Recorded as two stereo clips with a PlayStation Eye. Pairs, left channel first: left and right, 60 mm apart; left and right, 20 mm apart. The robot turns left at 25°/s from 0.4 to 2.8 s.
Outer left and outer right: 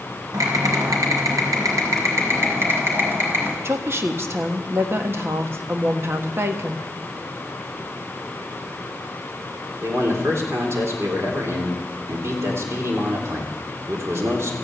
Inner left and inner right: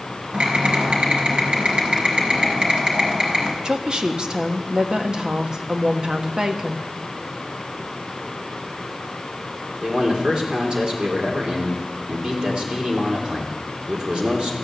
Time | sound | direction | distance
0.3 | typing on a keyboard | 75° right | 4.5 m
3.6 | a woman speaking | 45° right (ahead or behind) | 1.4 m
9.8 | a man speaking | 50° right (ahead or behind) | 3.5 m